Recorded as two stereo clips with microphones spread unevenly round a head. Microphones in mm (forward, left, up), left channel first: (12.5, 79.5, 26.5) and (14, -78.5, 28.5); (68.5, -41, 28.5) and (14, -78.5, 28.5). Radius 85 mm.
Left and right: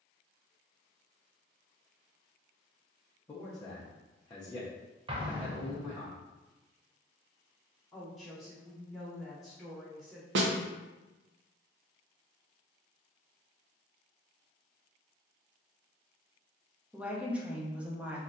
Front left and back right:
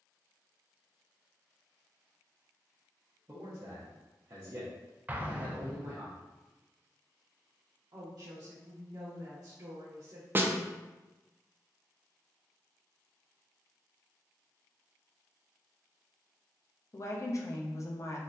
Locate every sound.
3.3 s a man speaking: 160° left, 0.6 m
5.1 s an explosion: 105° right, 0.6 m
7.9 s a woman speaking: straight behind, 0.9 m
10.3 s a snare drum: 85° right, 0.5 m
16.9 s a woman speaking: 5° right, 0.7 m